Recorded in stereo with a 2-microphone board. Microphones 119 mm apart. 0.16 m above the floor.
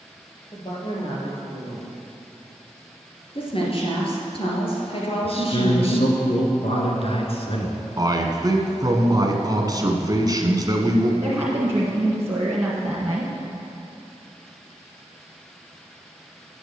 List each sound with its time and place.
0.5 s a woman speaking: 40° left (ahead or behind), 3.5 m
3.4 s a woman speaking: 50° left (ahead or behind), 2.5 m
5.2 s a man speaking: 55° left (ahead or behind), 1.7 m
8.0 s a man speaking: 35° right (ahead or behind), 1.2 m
11.2 s a woman speaking: 20° right (ahead or behind), 1.7 m